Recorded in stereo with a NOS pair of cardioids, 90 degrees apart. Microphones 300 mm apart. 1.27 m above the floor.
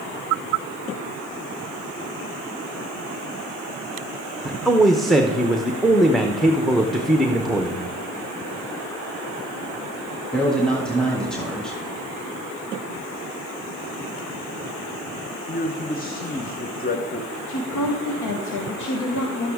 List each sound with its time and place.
4.5 s a man speaking: straight ahead, 0.7 m
10.3 s a man speaking: straight ahead, 1.8 m
15.5 s a man speaking: 25° left, 0.8 m
17.5 s a woman speaking: 70° left, 1.3 m